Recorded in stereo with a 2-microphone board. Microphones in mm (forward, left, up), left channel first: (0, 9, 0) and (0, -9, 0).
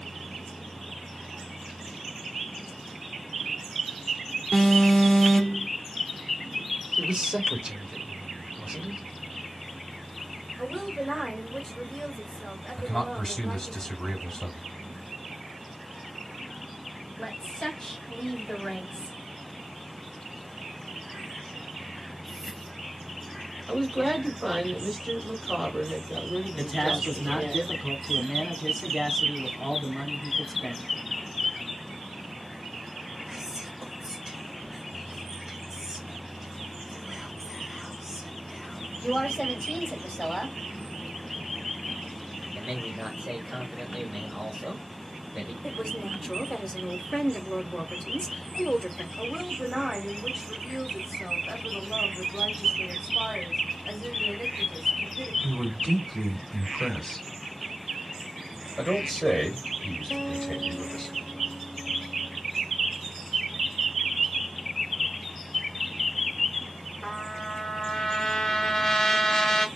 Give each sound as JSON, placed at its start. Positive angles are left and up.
{"t": 4.5, "sound": "an alarm", "side_deg": 15, "distance_m": 1.2}
{"t": 7.0, "sound": "a man speaking", "side_deg": -60, "distance_m": 1.2}
{"t": 10.6, "sound": "a woman speaking", "side_deg": 30, "distance_m": 2.0}
{"t": 12.8, "sound": "a man speaking", "side_deg": 25, "distance_m": 2.0}
{"t": 17.2, "sound": "a woman speaking", "side_deg": 45, "distance_m": 2.0}
{"t": 22.2, "sound": "a whoosh", "side_deg": 0, "distance_m": 0.8}
{"t": 23.7, "sound": "a woman speaking", "side_deg": -25, "distance_m": 1.3}
{"t": 26.6, "sound": "a man speaking", "side_deg": 15, "distance_m": 1.0}
{"t": 33.2, "sound": "whispering", "side_deg": -30, "distance_m": 1.4}
{"t": 39.0, "sound": "a woman speaking", "side_deg": 45, "distance_m": 1.9}
{"t": 42.5, "sound": "a man speaking", "side_deg": -60, "distance_m": 1.6}
{"t": 45.6, "sound": "a woman speaking", "side_deg": 40, "distance_m": 0.9}
{"t": 49.2, "sound": "a woman speaking", "side_deg": -10, "distance_m": 1.0}
{"t": 55.4, "sound": "a woman speaking", "side_deg": 15, "distance_m": 2.0}
{"t": 58.8, "sound": "a man speaking", "side_deg": 35, "distance_m": 2.0}
{"t": 60.1, "sound": "a guitar", "side_deg": 15, "distance_m": 1.2}
{"t": 67.0, "sound": "a trumpet", "side_deg": 30, "distance_m": 0.8}